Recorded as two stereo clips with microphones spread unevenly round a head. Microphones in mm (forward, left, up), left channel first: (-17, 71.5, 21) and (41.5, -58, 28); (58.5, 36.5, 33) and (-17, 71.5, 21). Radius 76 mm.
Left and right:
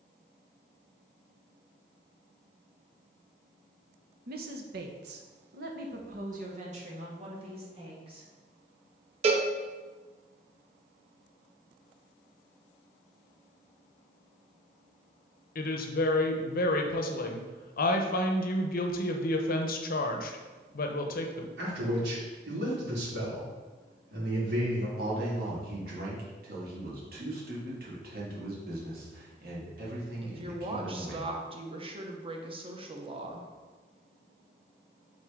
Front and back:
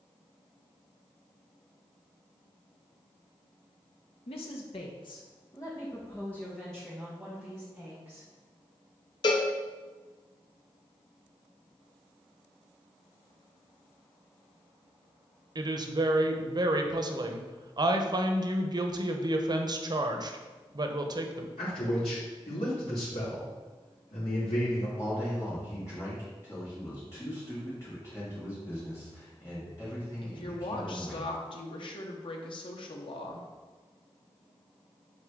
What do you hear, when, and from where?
4.3 s a woman speaking: 40° right, 1.0 m; by 8.2 s 125° right, 2.5 m
9.2 s a cowbell: 25° right, 0.7 m
15.6 s a woman speaking: 130° left, 0.9 m
21.6 s a man speaking: 60° right, 3 m
25.0 s a man speaking: 95° right, 1.9 m
30.2 s a woman speaking: 15° right, 1.1 m